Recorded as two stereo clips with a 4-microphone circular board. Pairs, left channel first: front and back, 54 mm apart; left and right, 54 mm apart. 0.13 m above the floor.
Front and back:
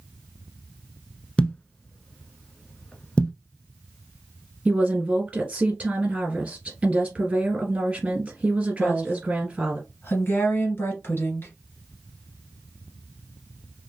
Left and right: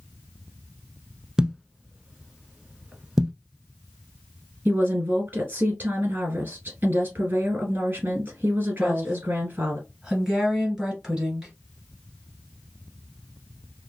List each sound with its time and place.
1.4 s a thud: 30° right, 0.6 m
4.7 s a woman speaking: 125° right, 1.6 m
8.8 s a woman speaking: 15° right, 1.8 m